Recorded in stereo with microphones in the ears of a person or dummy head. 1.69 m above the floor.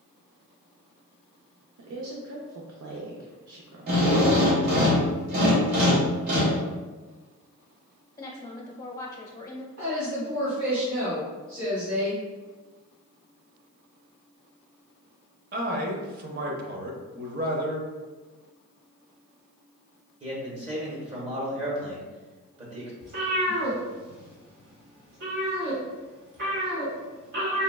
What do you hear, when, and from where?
1.8 s a woman speaking: 65° right (ahead or behind), 0.5 m
3.9 s a drill: 50° right (ahead or behind), 1.3 m
8.2 s a woman speaking: 10° left (ahead or behind), 0.6 m
9.8 s a woman speaking: 70° right (ahead or behind), 1.8 m
15.5 s a man speaking: 45° right (ahead or behind), 0.7 m
20.2 s a man speaking: 25° right (ahead or behind), 1.2 m
23.0 s a cat meowing: 60° right (ahead or behind), 1.9 m